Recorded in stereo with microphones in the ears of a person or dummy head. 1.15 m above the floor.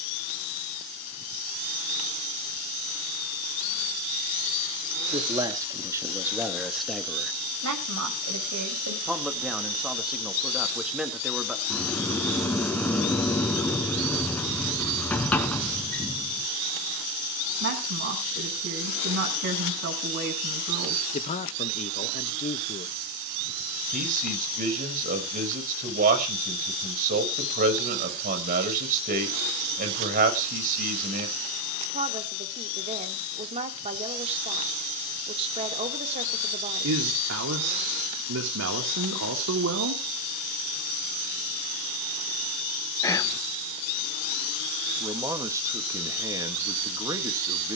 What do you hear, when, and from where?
5.1 s a man speaking: 25° right (ahead or behind), 2.5 m; by 7.3 s 10° left (ahead or behind), 1.6 m
7.6 s a woman speaking: 80° right, 7 m
9.1 s a man speaking: centre (ahead or behind), 2.5 m
11.7 s a sliding door: 10° left (ahead or behind), 2.5 m
17.6 s a woman speaking: 55° right (ahead or behind), 7 m
21.1 s a man speaking: 30° left (ahead or behind), 1.5 m
23.9 s a man speaking: 45° right (ahead or behind), 6 m
31.9 s a woman speaking: 35° right (ahead or behind), 2.5 m
36.8 s a man speaking: 70° right (ahead or behind), 2.5 m
43.0 s whispering: 15° left (ahead or behind), 0.7 m
45.0 s a man speaking: 15° right (ahead or behind), 1.8 m